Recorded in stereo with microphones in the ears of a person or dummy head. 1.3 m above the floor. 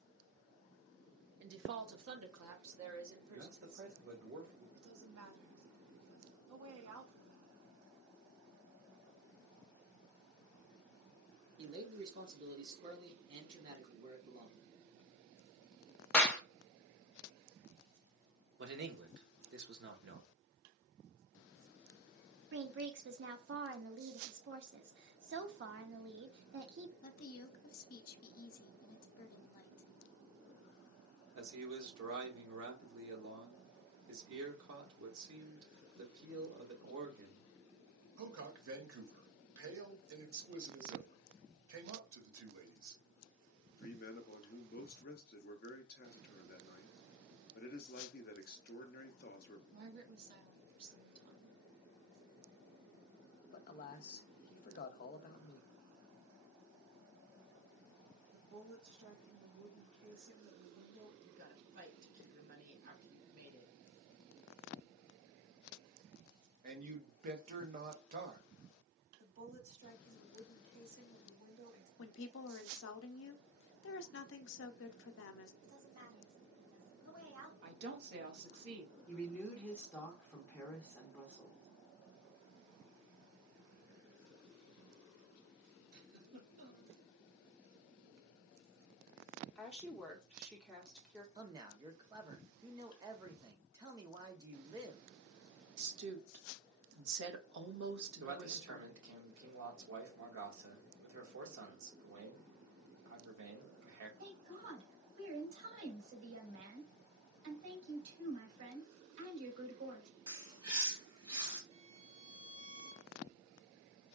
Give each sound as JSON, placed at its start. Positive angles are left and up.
{"t": 1.4, "sound": "a woman speaking", "side_deg": -50, "distance_m": 0.6}
{"t": 3.3, "sound": "a man speaking", "side_deg": -70, "distance_m": 1.5}
{"t": 4.8, "sound": "a woman speaking", "side_deg": -85, "distance_m": 1.1}
{"t": 11.6, "sound": "a man speaking", "side_deg": -40, "distance_m": 1.1}
{"t": 16.1, "sound": "a clap", "side_deg": 5, "distance_m": 0.6}
{"t": 18.6, "sound": "a man speaking", "side_deg": -50, "distance_m": 0.8}
{"t": 22.5, "sound": "a woman speaking", "side_deg": -55, "distance_m": 0.6}
{"t": 27.0, "sound": "a woman speaking", "side_deg": 55, "distance_m": 0.5}
{"t": 31.4, "sound": "a man speaking", "side_deg": -75, "distance_m": 1.5}
{"t": 38.2, "sound": "a man speaking", "side_deg": -70, "distance_m": 1.3}
{"t": 43.8, "sound": "a man speaking", "side_deg": 45, "distance_m": 0.6}
{"t": 49.7, "sound": "a woman speaking", "side_deg": -55, "distance_m": 1.4}
{"t": 53.5, "sound": "a man speaking", "side_deg": 40, "distance_m": 0.5}
{"t": 58.3, "sound": "a woman speaking", "side_deg": -60, "distance_m": 1.1}
{"t": 61.2, "sound": "a woman speaking", "side_deg": -65, "distance_m": 2.5}
{"t": 66.6, "sound": "a man speaking", "side_deg": -40, "distance_m": 0.7}
{"t": 69.2, "sound": "a woman speaking", "side_deg": -80, "distance_m": 2.5}
{"t": 72.0, "sound": "a woman speaking", "side_deg": 75, "distance_m": 0.6}
{"t": 75.6, "sound": "a woman speaking", "side_deg": -75, "distance_m": 1.6}
{"t": 77.6, "sound": "a woman speaking", "side_deg": -60, "distance_m": 1.5}
{"t": 79.1, "sound": "a man speaking", "side_deg": 5, "distance_m": 1.0}
{"t": 85.9, "sound": "a giggle", "side_deg": -55, "distance_m": 2.0}
{"t": 89.5, "sound": "a woman speaking", "side_deg": 0, "distance_m": 0.9}
{"t": 91.3, "sound": "a man speaking", "side_deg": -15, "distance_m": 0.6}
{"t": 95.8, "sound": "a woman speaking", "side_deg": -65, "distance_m": 0.9}
{"t": 98.2, "sound": "a man speaking", "side_deg": -70, "distance_m": 1.4}
{"t": 104.2, "sound": "a woman speaking", "side_deg": -80, "distance_m": 2.5}
{"t": 110.3, "sound": "a bird", "side_deg": -20, "distance_m": 1.0}
{"t": 111.7, "sound": "a violin", "side_deg": -80, "distance_m": 2.5}